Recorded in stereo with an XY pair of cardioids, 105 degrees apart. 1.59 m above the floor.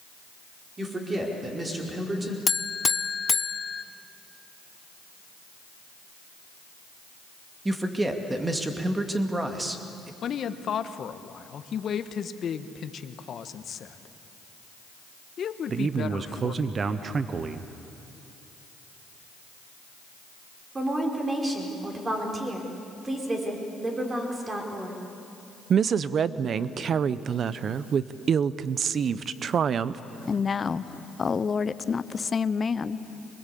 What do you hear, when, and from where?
0.8 s a man speaking: 25° right, 5 m
2.5 s a buzzer: 35° left, 0.5 m
7.7 s a man speaking: 20° right, 2 m
10.2 s a woman speaking: 55° left, 1.2 m
15.7 s a man speaking: 40° right, 1.0 m
20.8 s a woman speaking: 25° right, 4.5 m
25.7 s a woman speaking: 50° right, 0.7 m
30.3 s a woman speaking: 30° left, 0.8 m